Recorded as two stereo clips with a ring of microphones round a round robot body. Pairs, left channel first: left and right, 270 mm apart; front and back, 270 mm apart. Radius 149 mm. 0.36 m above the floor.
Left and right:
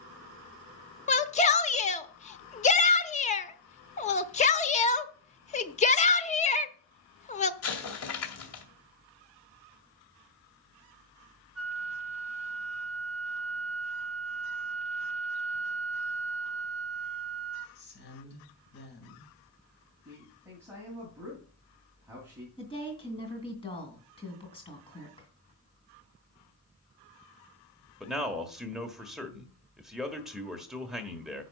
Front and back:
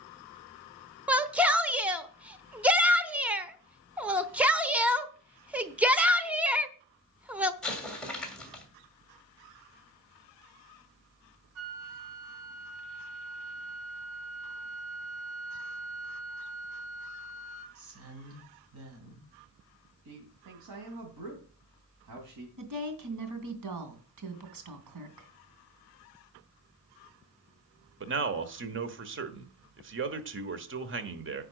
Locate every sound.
1.1 s a shout: 100° left, 0.8 m
7.6 s an explosion: 85° left, 2.5 m
11.6 s a flute: 175° right, 2.5 m
17.8 s a woman speaking: 140° left, 3 m
20.1 s a man speaking: 170° right, 3 m
22.6 s a woman speaking: 165° left, 3 m
28.0 s a man speaking: straight behind, 1.3 m